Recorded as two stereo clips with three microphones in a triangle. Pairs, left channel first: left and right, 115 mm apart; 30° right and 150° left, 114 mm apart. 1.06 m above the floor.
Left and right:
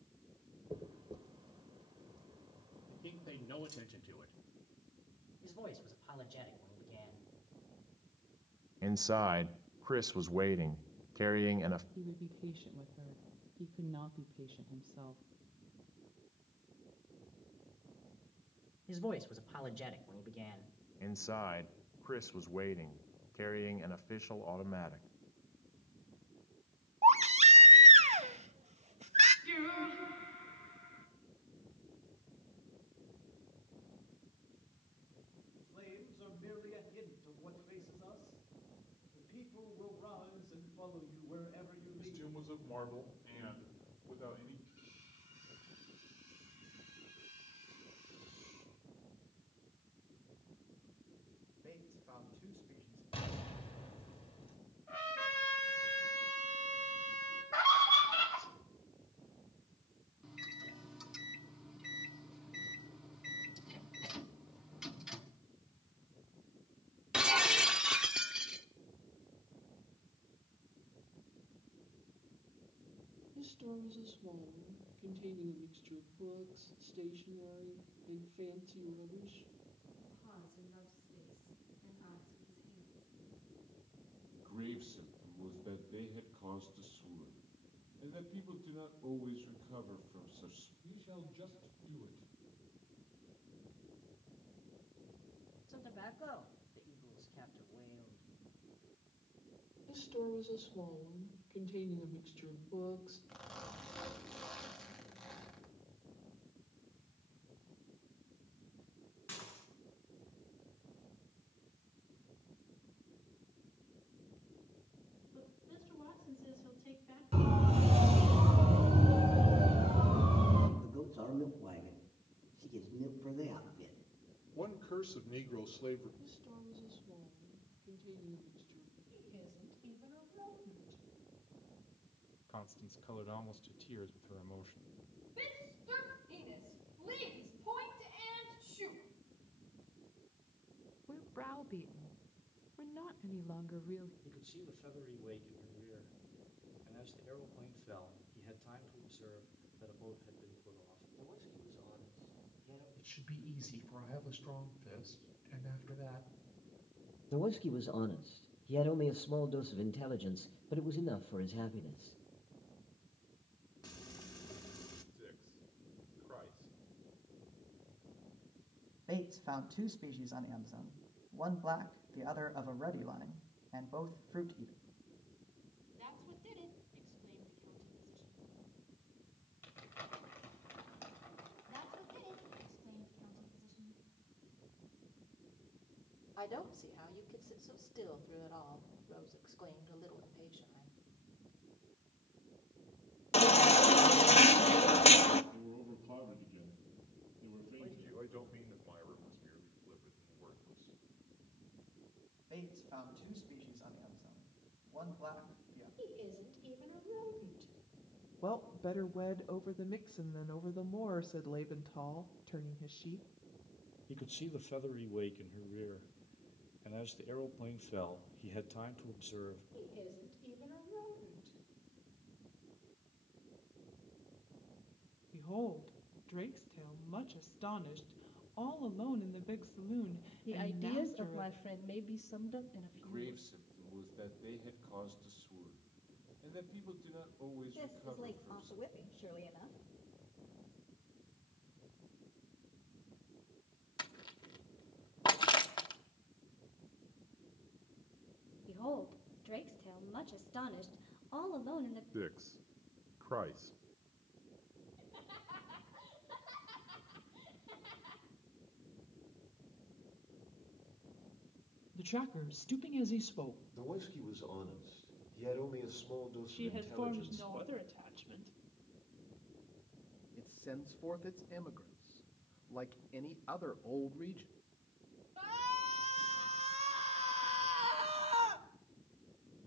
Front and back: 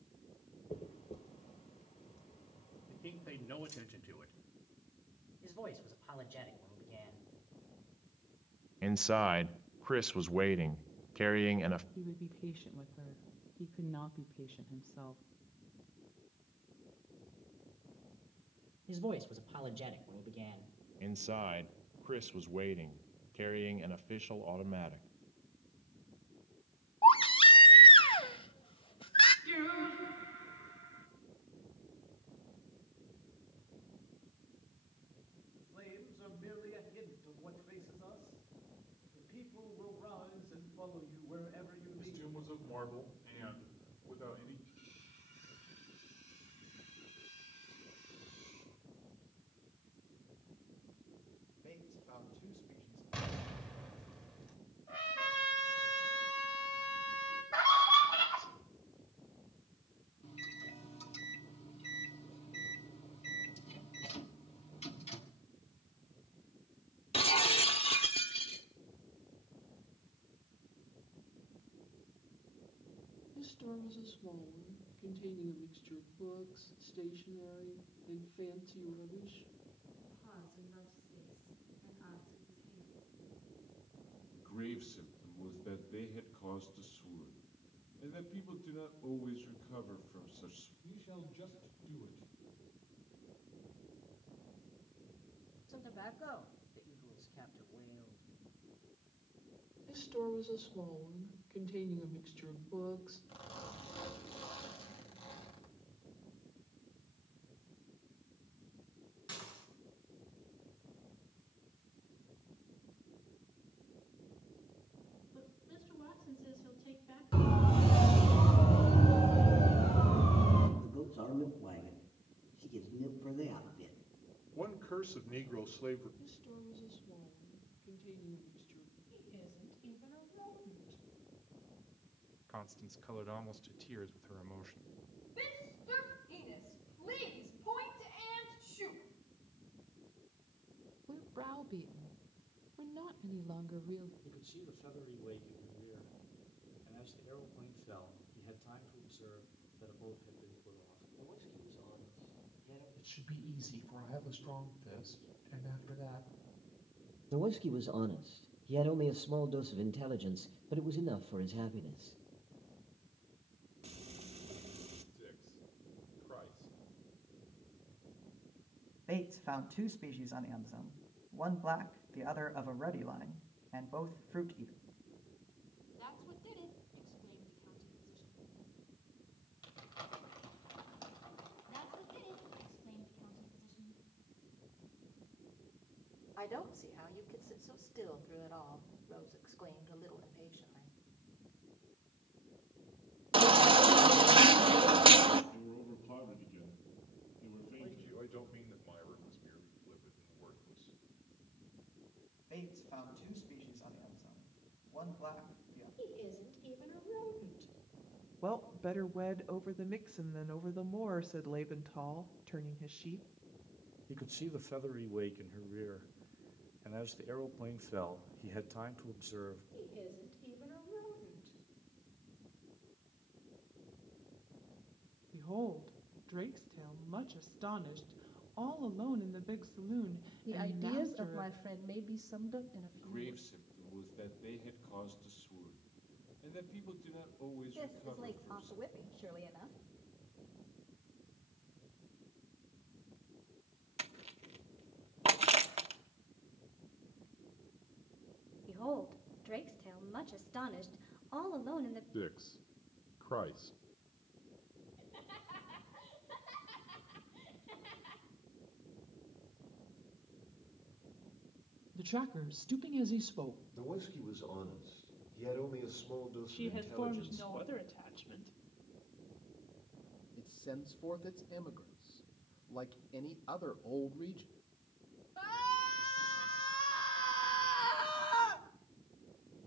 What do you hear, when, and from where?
0.7 s a dropped coin: 40° right, 1.7 m
2.9 s a man speaking: 40° left, 2 m
5.4 s a man speaking: 40° left, 4.5 m
8.8 s a man speaking: 130° right, 0.5 m
11.9 s a woman speaking: 110° right, 0.7 m
18.9 s a man speaking: 165° left, 1.4 m
21.0 s a man speaking: 150° left, 0.6 m
27.0 s a baby crying: 75° right, 0.6 m
29.4 s singing: 10° left, 4 m
35.6 s a man speaking: 35° left, 4.5 m
42.0 s a man speaking: 30° left, 5 m
44.6 s cutlery clinking: 20° right, 7 m
51.6 s a man speaking: 20° right, 5 m
53.1 s an explosion: 50° left, 4.5 m
54.9 s a trumpet: 15° left, 7 m
57.5 s a scream: 25° left, 5 m
60.2 s a microwave: 5° right, 1.4 m
67.1 s breaking glass: 10° right, 1.0 m
73.3 s a woman speaking: 70° right, 2 m
80.0 s a woman speaking: 45° left, 7 m
84.4 s a man speaking: 50° right, 2 m
90.8 s a man speaking: 50° right, 4 m
95.7 s a man speaking: 30° left, 2 m
99.9 s a woman speaking: 55° left, 3.5 m
103.3 s a zipper: 5° left, 2 m
109.3 s dishes clattering: 20° left, 7.5 m
115.3 s a woman speaking: 20° left, 8.5 m
117.3 s a siren: 65° right, 5.5 m; by 120.7 s 45° right, 5 m
120.8 s a man speaking: 30° right, 7.5 m
124.5 s a man speaking: 45° left, 2 m
126.2 s a woman speaking: 45° right, 2 m
129.1 s a woman speaking: 30° right, 6 m
132.5 s a man speaking: 60° left, 1.0 m
135.4 s a shout: 50° right, 5 m
141.1 s a woman speaking: 155° left, 0.9 m
144.2 s a man speaking: 5° left, 3.5 m
151.2 s a man speaking: 25° right, 7.5 m
153.0 s a woman speaking: 10° left, 4.5 m
157.3 s a man speaking: 120° left, 0.9 m
163.8 s frying: 140° left, 1.7 m
165.1 s a man speaking: 10° right, 4 m
169.1 s a man speaking: 140° right, 1.3 m
175.9 s a woman speaking: 75° right, 3.5 m
179.6 s crumpling: 20° left, 2.5 m
181.7 s a woman speaking: 30° right, 6 m
186.4 s a woman speaking: 40° left, 3 m
193.3 s a baby crying: 110° left, 0.8 m
195.5 s a man speaking: 35° right, 6.5 m
197.8 s a man speaking: 20° right, 5 m
202.5 s a man speaking: 45° right, 6.5 m
206.0 s a woman speaking: 55° right, 4.5 m
208.4 s a woman speaking: 75° left, 0.8 m
214.1 s a man speaking: 85° left, 1.0 m
219.7 s a woman speaking: 40° left, 4.5 m
225.3 s a woman speaking: 105° left, 1.4 m
230.5 s a woman speaking: 95° left, 1.6 m
232.9 s a man speaking: 40° right, 2 m
237.8 s a woman speaking: 70° left, 1.5 m
244.0 s crushing: 135° left, 0.9 m
248.7 s a woman speaking: 50° left, 2 m
252.1 s a man speaking: 40° right, 0.6 m
255.0 s laughter: 35° right, 7 m
261.9 s a woman speaking: 110° left, 1.2 m
263.8 s a man speaking: 30° left, 4 m
266.5 s a woman speaking: 65° right, 1.8 m
270.4 s a man speaking: 15° left, 1.1 m
275.4 s a shout: 75° right, 1.8 m